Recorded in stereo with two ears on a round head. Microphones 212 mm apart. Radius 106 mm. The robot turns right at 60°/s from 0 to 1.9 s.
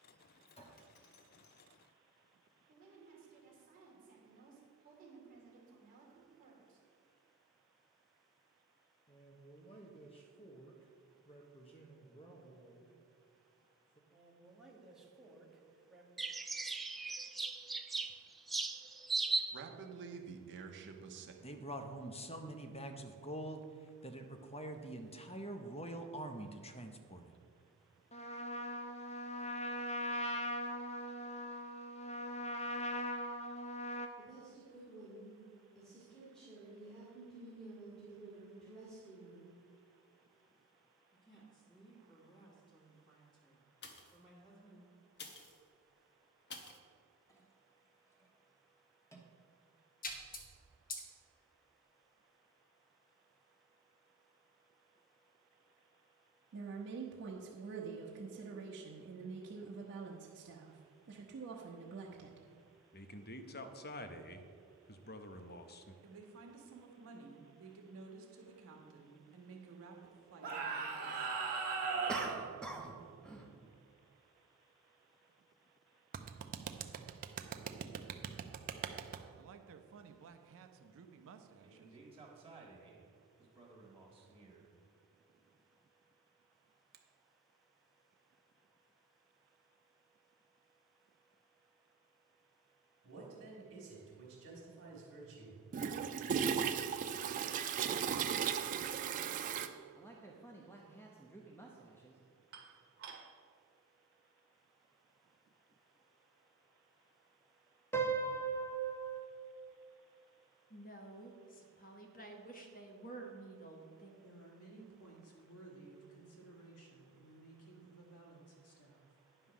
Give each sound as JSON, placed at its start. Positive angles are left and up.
{"t": 0.5, "sound": "a clink", "side_deg": 20, "distance_m": 0.9}
{"t": 2.7, "sound": "a woman speaking", "side_deg": -35, "distance_m": 3.0}
{"t": 9.1, "sound": "a man speaking", "side_deg": 25, "distance_m": 1.0}
{"t": 14.1, "sound": "a man speaking", "side_deg": 0, "distance_m": 1.6}
{"t": 16.2, "sound": "a bird", "side_deg": 0, "distance_m": 0.5}
{"t": 19.5, "sound": "a man speaking", "side_deg": -50, "distance_m": 1.2}
{"t": 21.4, "sound": "a man speaking", "side_deg": 25, "distance_m": 0.6}
{"t": 28.1, "sound": "a trumpet", "side_deg": 30, "distance_m": 0.6}
{"t": 34.2, "sound": "a woman speaking", "side_deg": 5, "distance_m": 2.0}
{"t": 41.1, "sound": "a woman speaking", "side_deg": 5, "distance_m": 1.7}
{"t": 43.8, "sound": "a pop", "side_deg": 45, "distance_m": 0.8}
{"t": 47.3, "sound": "a clink", "side_deg": 10, "distance_m": 1.1}
{"t": 50.0, "sound": "a splash", "side_deg": 35, "distance_m": 1.1}
{"t": 56.5, "sound": "a woman speaking", "side_deg": -50, "distance_m": 1.0}
{"t": 62.9, "sound": "a man speaking", "side_deg": 45, "distance_m": 0.6}
{"t": 66.0, "sound": "a woman speaking", "side_deg": -60, "distance_m": 1.6}
{"t": 70.4, "sound": "a scream", "side_deg": -40, "distance_m": 3.0}
{"t": 72.1, "sound": "a cough", "side_deg": 5, "distance_m": 1.2}
{"t": 76.1, "sound": "a clap", "side_deg": -35, "distance_m": 0.6}
{"t": 79.3, "sound": "a man speaking", "side_deg": -60, "distance_m": 0.8}
{"t": 81.6, "sound": "a man speaking", "side_deg": -15, "distance_m": 1.6}
{"t": 86.9, "sound": "a finger snap", "side_deg": -45, "distance_m": 1.0}
{"t": 93.0, "sound": "a man speaking", "side_deg": -55, "distance_m": 3.5}
{"t": 95.7, "sound": "a toilet flushing", "side_deg": -35, "distance_m": 0.5}
{"t": 99.9, "sound": "a man speaking", "side_deg": 10, "distance_m": 0.8}
{"t": 102.5, "sound": "dishes clattering", "side_deg": -45, "distance_m": 1.9}
{"t": 107.9, "sound": "a piano", "side_deg": 10, "distance_m": 0.7}
{"t": 110.7, "sound": "a woman speaking", "side_deg": 35, "distance_m": 1.2}
{"t": 114.2, "sound": "a woman speaking", "side_deg": 65, "distance_m": 2.0}